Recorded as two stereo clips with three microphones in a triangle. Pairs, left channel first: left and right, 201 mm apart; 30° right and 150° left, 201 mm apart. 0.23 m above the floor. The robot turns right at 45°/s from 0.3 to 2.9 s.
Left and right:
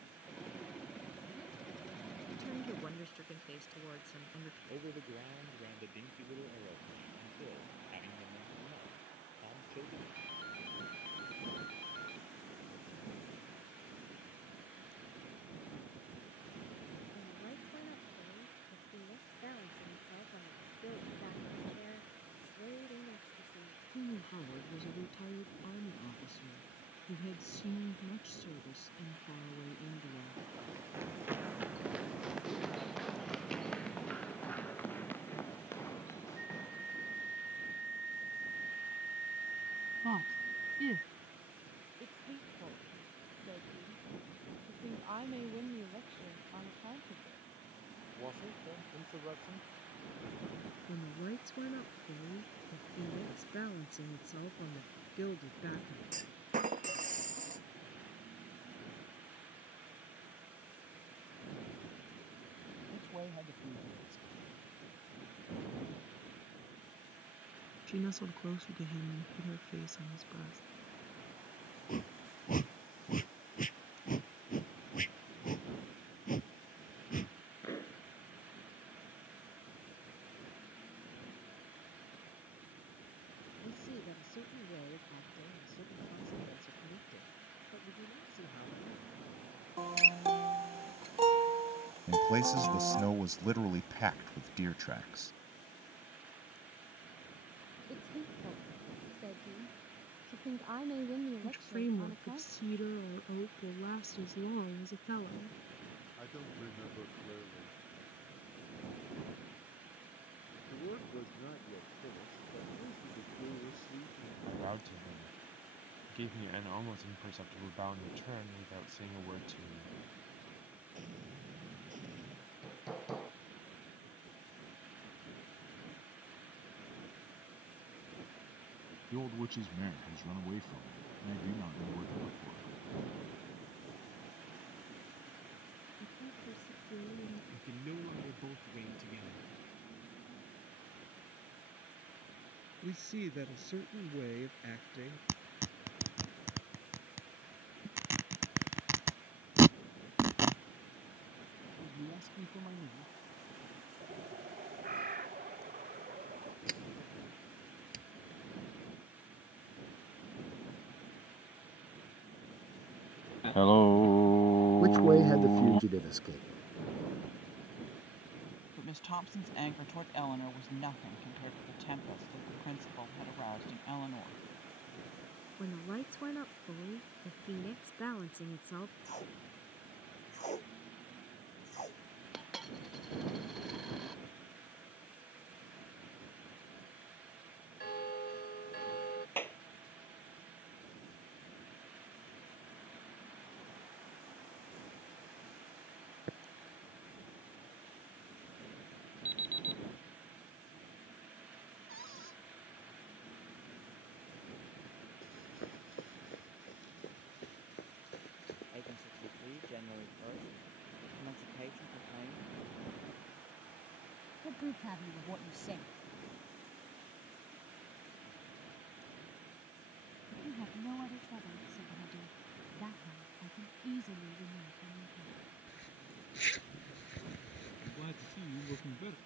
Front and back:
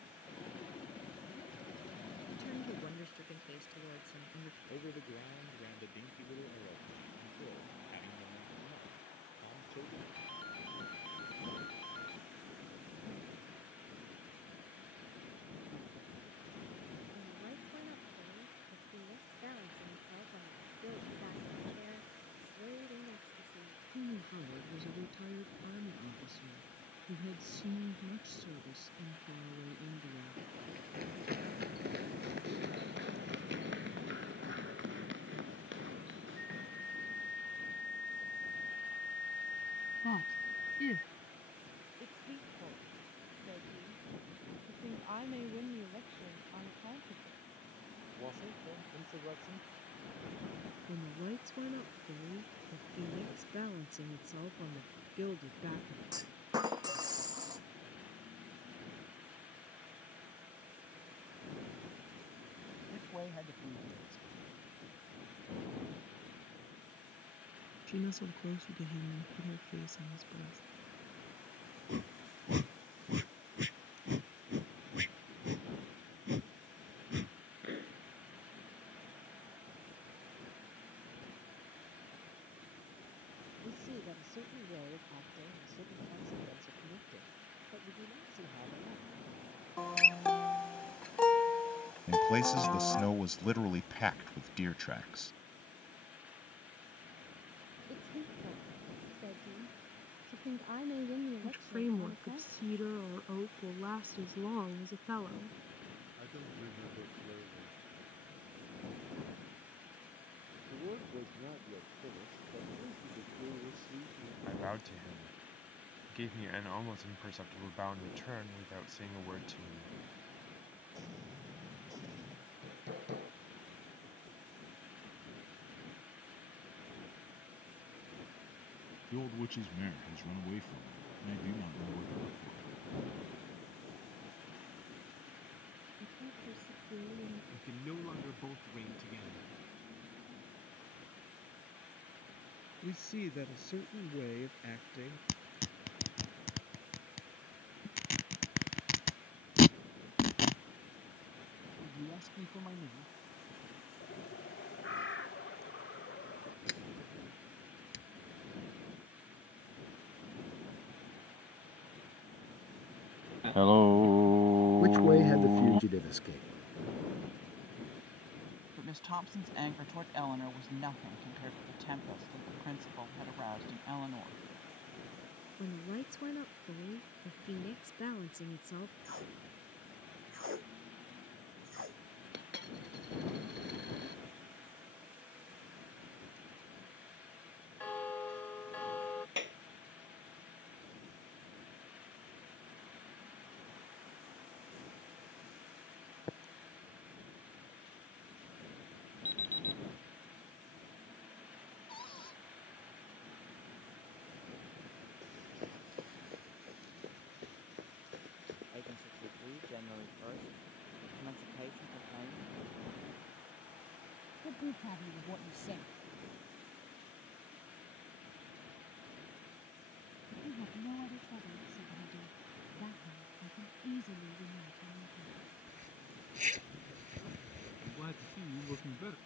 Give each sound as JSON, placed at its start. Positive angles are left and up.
{"t": 2.3, "sound": "a woman speaking", "azimuth_deg": -25}
{"t": 4.7, "sound": "a man speaking", "azimuth_deg": -45}
{"t": 10.2, "sound": "a ringtone", "azimuth_deg": -90}
{"t": 17.1, "sound": "a woman speaking", "azimuth_deg": 120}
{"t": 23.9, "sound": "a woman speaking", "azimuth_deg": 140}
{"t": 30.4, "sound": "running footsteps", "azimuth_deg": -165}
{"t": 36.4, "sound": "a flute", "azimuth_deg": 120}
{"t": 40.0, "sound": "a woman speaking", "azimuth_deg": -45}
{"t": 42.0, "sound": "a woman speaking", "azimuth_deg": -155}
{"t": 48.1, "sound": "a man speaking", "azimuth_deg": -155}
{"t": 50.9, "sound": "a woman speaking", "azimuth_deg": 105}
{"t": 56.1, "sound": "a clunk", "azimuth_deg": -140}
{"t": 62.9, "sound": "a man speaking", "azimuth_deg": -110}
{"t": 67.9, "sound": "a woman speaking", "azimuth_deg": -5}
{"t": 71.9, "sound": "a whoosh", "azimuth_deg": 135}
{"t": 77.6, "sound": "a pop", "azimuth_deg": 160}
{"t": 83.6, "sound": "a man speaking", "azimuth_deg": 95}
{"t": 89.8, "sound": "a guitar", "azimuth_deg": -110}
{"t": 92.1, "sound": "a man speaking", "azimuth_deg": -115}
{"t": 97.9, "sound": "a woman speaking", "azimuth_deg": -160}
{"t": 101.4, "sound": "a woman speaking", "azimuth_deg": 70}
{"t": 106.2, "sound": "a man speaking", "azimuth_deg": 175}
{"t": 110.7, "sound": "a man speaking", "azimuth_deg": 100}
{"t": 114.5, "sound": "a man speaking", "azimuth_deg": -120}
{"t": 120.9, "sound": "an explosion", "azimuth_deg": -140}
{"t": 122.4, "sound": "hammering", "azimuth_deg": 180}
{"t": 129.1, "sound": "a man speaking", "azimuth_deg": -30}
{"t": 136.0, "sound": "a woman speaking", "azimuth_deg": 110}
{"t": 137.5, "sound": "a man speaking", "azimuth_deg": -115}
{"t": 142.8, "sound": "a man speaking", "azimuth_deg": -65}
{"t": 145.3, "sound": "tearing paper", "azimuth_deg": -15}
{"t": 151.8, "sound": "a man speaking", "azimuth_deg": -120}
{"t": 154.0, "sound": "a bird", "azimuth_deg": -45}
{"t": 156.7, "sound": "a sliding door", "azimuth_deg": -45}
{"t": 163.4, "sound": "singing", "azimuth_deg": 125}
{"t": 164.8, "sound": "a man speaking", "azimuth_deg": -20}
{"t": 168.8, "sound": "a woman speaking", "azimuth_deg": 110}
{"t": 175.6, "sound": "a woman speaking", "azimuth_deg": 10}
{"t": 179.1, "sound": "tape being pulled", "azimuth_deg": 145}
{"t": 182.3, "sound": "a dropped coin", "azimuth_deg": 180}
{"t": 187.8, "sound": "a bell", "azimuth_deg": 50}
{"t": 189.4, "sound": "a clap", "azimuth_deg": 170}
{"t": 196.3, "sound": "tapping", "azimuth_deg": -100}
{"t": 199.2, "sound": "an alarm clock", "azimuth_deg": 50}
{"t": 201.9, "sound": "a cupboard door", "azimuth_deg": -95}
{"t": 205.2, "sound": "running footsteps", "azimuth_deg": 95}
{"t": 208.7, "sound": "a man speaking", "azimuth_deg": -145}
{"t": 214.4, "sound": "a woman speaking", "azimuth_deg": -5}
{"t": 220.3, "sound": "a woman speaking", "azimuth_deg": 0}
{"t": 225.7, "sound": "a zipper", "azimuth_deg": 100}
{"t": 227.8, "sound": "a man speaking", "azimuth_deg": 45}